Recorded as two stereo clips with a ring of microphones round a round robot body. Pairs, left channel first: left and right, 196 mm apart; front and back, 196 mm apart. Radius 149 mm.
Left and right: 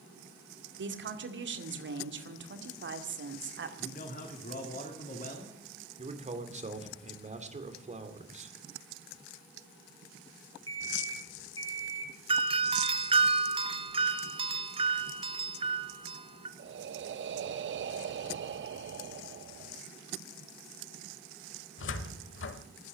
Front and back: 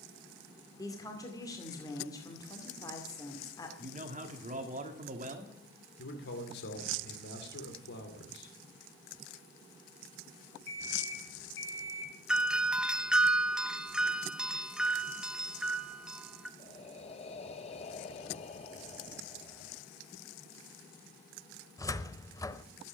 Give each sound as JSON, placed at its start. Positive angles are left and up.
{"t": 0.8, "sound": "a woman speaking", "azimuth_deg": -75, "distance_m": 2.0}
{"t": 3.8, "sound": "a man speaking", "azimuth_deg": 135, "distance_m": 2.0}
{"t": 6.0, "sound": "a man speaking", "azimuth_deg": -35, "distance_m": 2.5}
{"t": 10.7, "sound": "an alarm clock", "azimuth_deg": 15, "distance_m": 4.5}
{"t": 12.3, "sound": "a doorbell", "azimuth_deg": -100, "distance_m": 1.0}
{"t": 16.6, "sound": "breathing", "azimuth_deg": -65, "distance_m": 0.7}
{"t": 21.8, "sound": "a cupboard door", "azimuth_deg": 75, "distance_m": 1.0}